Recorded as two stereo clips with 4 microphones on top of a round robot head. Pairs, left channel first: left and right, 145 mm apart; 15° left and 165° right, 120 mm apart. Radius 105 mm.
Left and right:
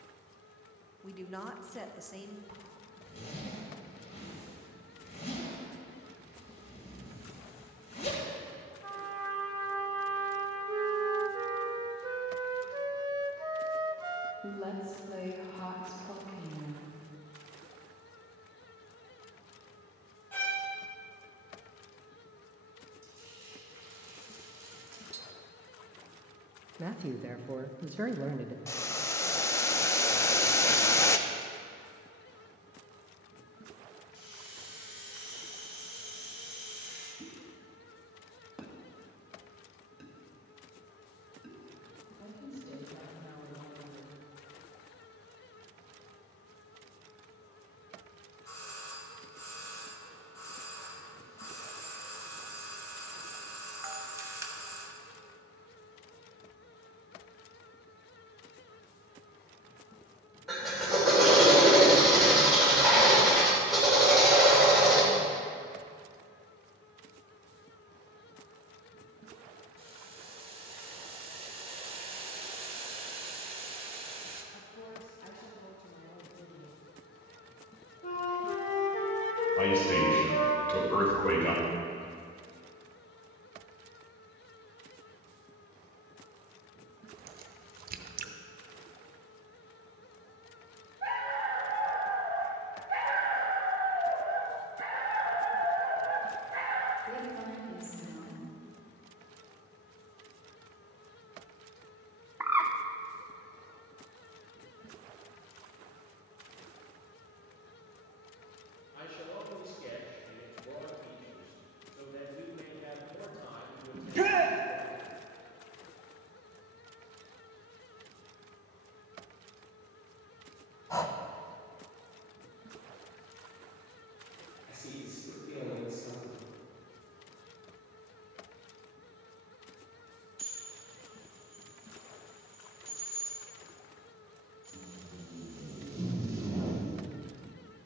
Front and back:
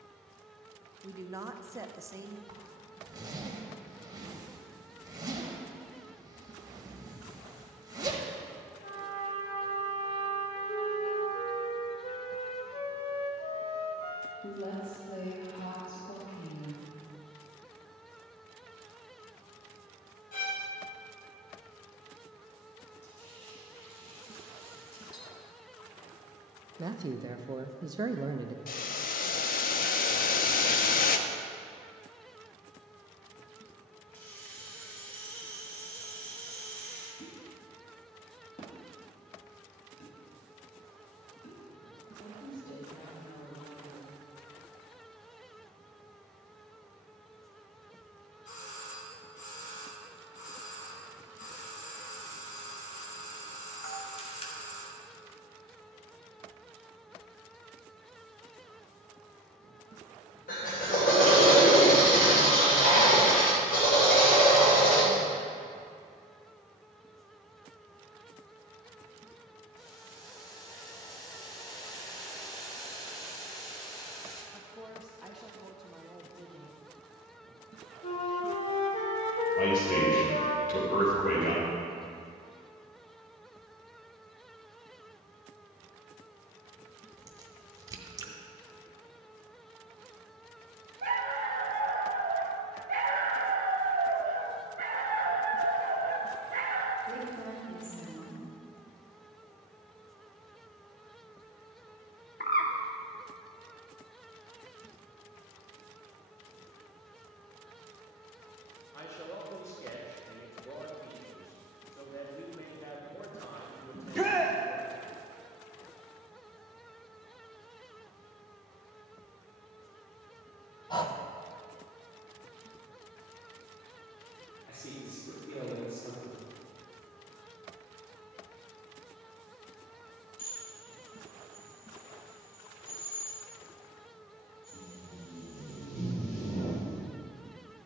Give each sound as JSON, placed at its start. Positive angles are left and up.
{"t": 1.0, "sound": "a woman speaking", "azimuth_deg": 180, "distance_m": 0.8}
{"t": 2.5, "sound": "a zipper", "azimuth_deg": 135, "distance_m": 1.9}
{"t": 8.8, "sound": "a trumpet", "azimuth_deg": 5, "distance_m": 1.8}
{"t": 10.7, "sound": "a flute", "azimuth_deg": -25, "distance_m": 0.7}
{"t": 14.4, "sound": "a woman speaking", "azimuth_deg": 5, "distance_m": 1.4}
{"t": 20.3, "sound": "a violin", "azimuth_deg": 10, "distance_m": 2.5}
{"t": 23.0, "sound": "frying", "azimuth_deg": -15, "distance_m": 3.5}
{"t": 25.1, "sound": "tapping", "azimuth_deg": -45, "distance_m": 0.9}
{"t": 26.8, "sound": "a man speaking", "azimuth_deg": -160, "distance_m": 0.6}
{"t": 28.7, "sound": "boiling", "azimuth_deg": 15, "distance_m": 0.5}
{"t": 34.1, "sound": "keys jangling", "azimuth_deg": 90, "distance_m": 4.5}
{"t": 37.2, "sound": "a pop", "azimuth_deg": -5, "distance_m": 1.6}
{"t": 42.2, "sound": "a woman speaking", "azimuth_deg": 20, "distance_m": 3.0}
{"t": 48.5, "sound": "a doorbell", "azimuth_deg": 20, "distance_m": 3.0}
{"t": 53.8, "sound": "a camera shutter", "azimuth_deg": -20, "distance_m": 1.4}
{"t": 60.5, "sound": "a drill", "azimuth_deg": 0, "distance_m": 3.0}
{"t": 69.8, "sound": "boiling", "azimuth_deg": -45, "distance_m": 1.4}
{"t": 74.5, "sound": "a woman speaking", "azimuth_deg": 105, "distance_m": 1.2}
{"t": 78.0, "sound": "a flute", "azimuth_deg": 50, "distance_m": 1.6}
{"t": 79.6, "sound": "a man speaking", "azimuth_deg": 10, "distance_m": 3.5}
{"t": 87.2, "sound": "a crack", "azimuth_deg": -100, "distance_m": 0.7}
{"t": 91.0, "sound": "a dog barking", "azimuth_deg": -160, "distance_m": 0.8}
{"t": 97.0, "sound": "a woman speaking", "azimuth_deg": 15, "distance_m": 3.5}
{"t": 102.4, "sound": "a bird", "azimuth_deg": -15, "distance_m": 0.7}
{"t": 108.9, "sound": "a man speaking", "azimuth_deg": 80, "distance_m": 2.0}
{"t": 113.9, "sound": "a shout", "azimuth_deg": -70, "distance_m": 0.8}
{"t": 120.9, "sound": "breathing", "azimuth_deg": 35, "distance_m": 0.9}
{"t": 124.7, "sound": "a man speaking", "azimuth_deg": 60, "distance_m": 3.0}
{"t": 130.4, "sound": "dishes clattering", "azimuth_deg": 5, "distance_m": 4.5}
{"t": 134.7, "sound": "tape being pulled", "azimuth_deg": -20, "distance_m": 1.7}